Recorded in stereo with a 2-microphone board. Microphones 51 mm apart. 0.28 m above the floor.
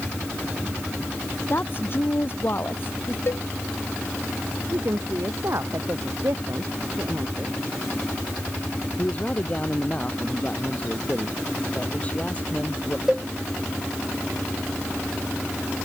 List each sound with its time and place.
1.5 s a woman speaking: 45° left (ahead or behind)
3.3 s a cowbell: 55° left (ahead or behind)
4.7 s a woman speaking: 65° right (ahead or behind)
9.0 s a man speaking: 25° left (ahead or behind)
13.1 s a cowbell: 15° right (ahead or behind)